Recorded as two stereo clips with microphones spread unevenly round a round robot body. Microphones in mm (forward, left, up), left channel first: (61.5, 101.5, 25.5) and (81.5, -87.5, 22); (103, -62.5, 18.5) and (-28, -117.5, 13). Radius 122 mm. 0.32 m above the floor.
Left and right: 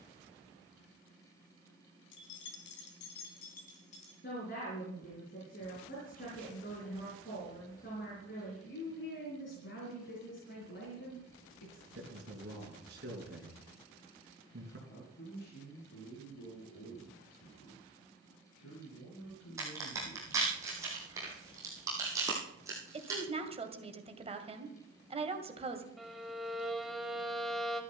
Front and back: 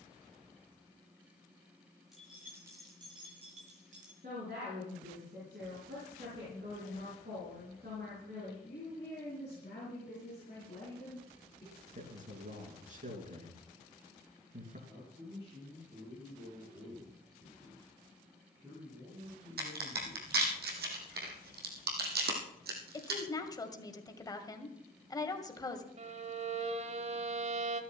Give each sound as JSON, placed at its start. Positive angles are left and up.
{"t": 2.1, "sound": "keys jangling", "azimuth_deg": 115, "distance_m": 2.5}
{"t": 4.2, "sound": "a woman speaking", "azimuth_deg": 150, "distance_m": 4.5}
{"t": 8.6, "sound": "a woman speaking", "azimuth_deg": 80, "distance_m": 3.5}
{"t": 11.9, "sound": "a man speaking", "azimuth_deg": -130, "distance_m": 4.0}
{"t": 14.9, "sound": "a man speaking", "azimuth_deg": 130, "distance_m": 5.5}
{"t": 19.6, "sound": "a crack", "azimuth_deg": -165, "distance_m": 3.0}
{"t": 22.9, "sound": "a woman speaking", "azimuth_deg": -35, "distance_m": 2.0}
{"t": 26.0, "sound": "a violin", "azimuth_deg": -175, "distance_m": 0.7}